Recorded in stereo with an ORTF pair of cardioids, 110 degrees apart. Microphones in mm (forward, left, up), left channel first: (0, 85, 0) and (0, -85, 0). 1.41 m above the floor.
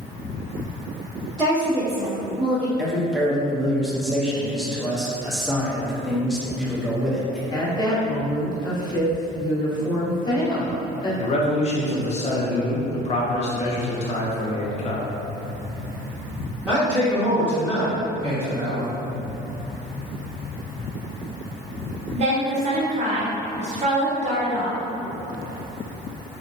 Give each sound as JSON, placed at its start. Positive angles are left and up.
{"t": 1.4, "sound": "a woman speaking", "azimuth_deg": -20, "distance_m": 0.6}
{"t": 2.8, "sound": "a man speaking", "azimuth_deg": 0, "distance_m": 0.8}
{"t": 7.5, "sound": "a woman speaking", "azimuth_deg": 25, "distance_m": 1.0}
{"t": 11.2, "sound": "a man speaking", "azimuth_deg": 40, "distance_m": 0.6}
{"t": 16.7, "sound": "a man speaking", "azimuth_deg": 5, "distance_m": 1.2}
{"t": 22.1, "sound": "a woman speaking", "azimuth_deg": -45, "distance_m": 0.9}